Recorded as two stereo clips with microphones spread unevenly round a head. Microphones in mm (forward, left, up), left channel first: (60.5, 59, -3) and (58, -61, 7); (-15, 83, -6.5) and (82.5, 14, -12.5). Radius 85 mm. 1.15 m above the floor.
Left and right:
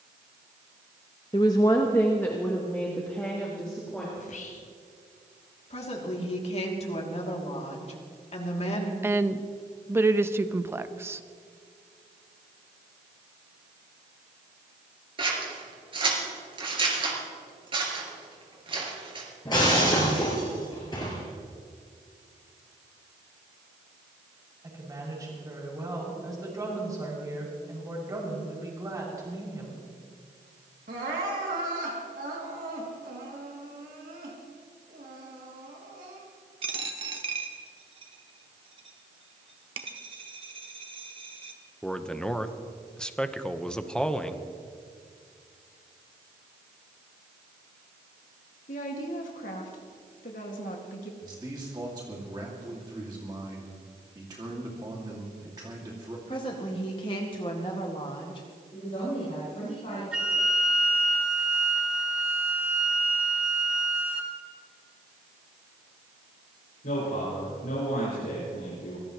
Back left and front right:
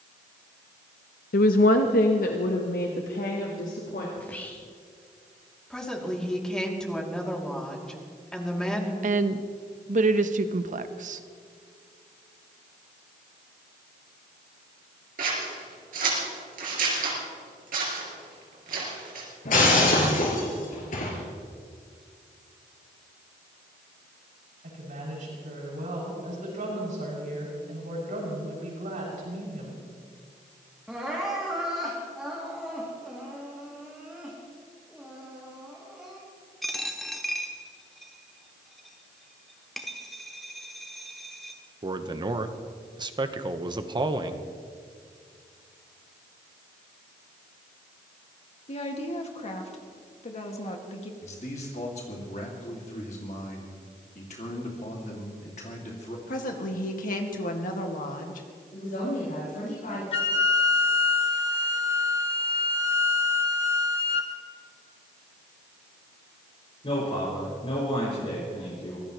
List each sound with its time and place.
1.3 s a woman speaking: 155° left, 0.5 m; by 4.1 s 175° left, 2 m
4.2 s whispering: 65° left, 0.6 m
5.7 s a woman speaking: 60° left, 3 m
9.0 s a woman speaking: 20° right, 1.0 m
15.2 s scissors: 50° right, 4.5 m
19.4 s breaking glass: 155° left, 4 m
24.6 s a woman speaking: 30° right, 6.5 m
30.9 s crying: 120° right, 2.5 m
36.6 s a dropped coin: 130° right, 1.0 m
41.8 s a man speaking: 10° left, 1.1 m
48.7 s a woman speaking: 115° left, 2 m
51.2 s a man speaking: 160° right, 2.5 m
56.3 s a woman speaking: 150° left, 1.9 m
58.7 s a woman speaking: 145° left, 7.5 m
60.1 s a flute: 170° right, 0.9 m
66.8 s a man speaking: 105° left, 6 m